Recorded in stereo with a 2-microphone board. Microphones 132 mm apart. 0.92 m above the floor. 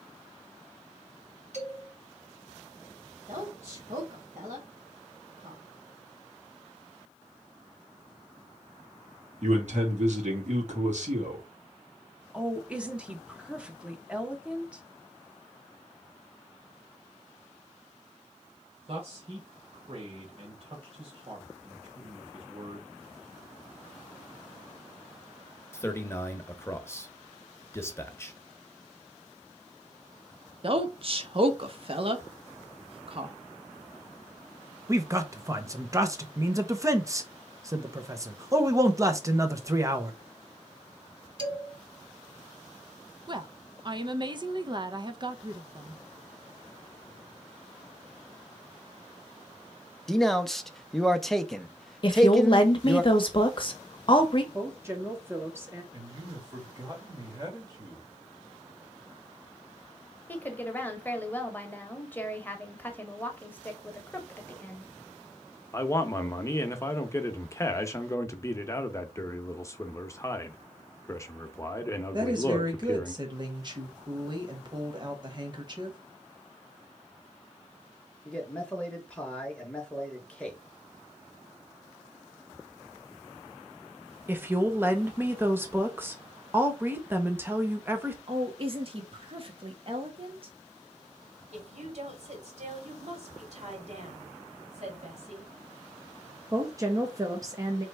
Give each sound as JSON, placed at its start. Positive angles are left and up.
{"t": 1.5, "sound": "a man speaking", "side_deg": -60, "distance_m": 1.2}
{"t": 3.3, "sound": "a woman speaking", "side_deg": -55, "distance_m": 1.5}
{"t": 9.4, "sound": "a man speaking", "side_deg": -65, "distance_m": 1.9}
{"t": 12.3, "sound": "a woman speaking", "side_deg": -10, "distance_m": 1.1}
{"t": 18.9, "sound": "a man speaking", "side_deg": -45, "distance_m": 1.6}
{"t": 25.7, "sound": "a man speaking", "side_deg": 20, "distance_m": 0.8}
{"t": 30.6, "sound": "a woman speaking", "side_deg": -45, "distance_m": 0.8}
{"t": 34.9, "sound": "a man speaking", "side_deg": -25, "distance_m": 0.6}
{"t": 41.4, "sound": "a man speaking", "side_deg": -40, "distance_m": 0.8}
{"t": 43.3, "sound": "a woman speaking", "side_deg": -35, "distance_m": 0.5}
{"t": 50.1, "sound": "a man speaking", "side_deg": 5, "distance_m": 0.5}
{"t": 52.0, "sound": "a woman speaking", "side_deg": 40, "distance_m": 0.9}
{"t": 54.5, "sound": "a woman speaking", "side_deg": -20, "distance_m": 1.5}
{"t": 55.9, "sound": "a man speaking", "side_deg": -30, "distance_m": 1.9}
{"t": 60.3, "sound": "a woman speaking", "side_deg": 15, "distance_m": 1.0}
{"t": 65.7, "sound": "a man speaking", "side_deg": 25, "distance_m": 0.8}
{"t": 72.1, "sound": "a woman speaking", "side_deg": -35, "distance_m": 1.3}
{"t": 78.2, "sound": "a man speaking", "side_deg": 10, "distance_m": 1.1}
{"t": 84.3, "sound": "a woman speaking", "side_deg": -15, "distance_m": 1.0}
{"t": 88.3, "sound": "a woman speaking", "side_deg": -45, "distance_m": 1.3}
{"t": 91.5, "sound": "a woman speaking", "side_deg": -60, "distance_m": 2.5}
{"t": 96.5, "sound": "a woman speaking", "side_deg": -25, "distance_m": 0.8}